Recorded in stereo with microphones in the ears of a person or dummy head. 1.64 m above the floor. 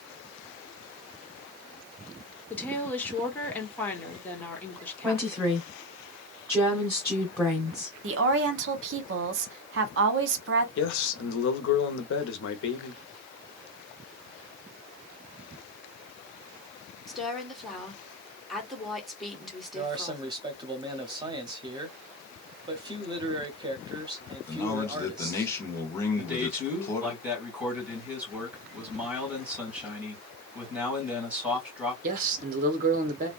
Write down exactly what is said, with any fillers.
The tail is shorter and finer than our English cat. twenty-three. German stewed brains. The Oriental peoples have always bred... Yes, and the little girl on the bed is my baby. Stir in the flour. Add the whites beaten to a stiff froth. There are some respectable men of science here, but few literary characters and few artists. The knowledge that the nation will ring with its too, like that recorded in his work, was mild and sunshiny, with now and then a soft drop. Yes, and the little girl in the bed.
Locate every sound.
2.5 s a woman speaking: 10° left (ahead or behind), 1.0 m
5.0 s a woman speaking: 10° right (ahead or behind), 0.8 m
8.0 s a woman speaking: 70° right (ahead or behind), 0.9 m
10.8 s a man speaking: 70° left (ahead or behind), 0.7 m
17.1 s a woman speaking: centre (ahead or behind), 1.3 m
19.7 s a man speaking: 25° right (ahead or behind), 0.6 m
24.5 s a man speaking: 15° left (ahead or behind), 1.4 m
26.1 s a man speaking: 10° right (ahead or behind), 2 m
32.0 s a man speaking: 50° right (ahead or behind), 0.8 m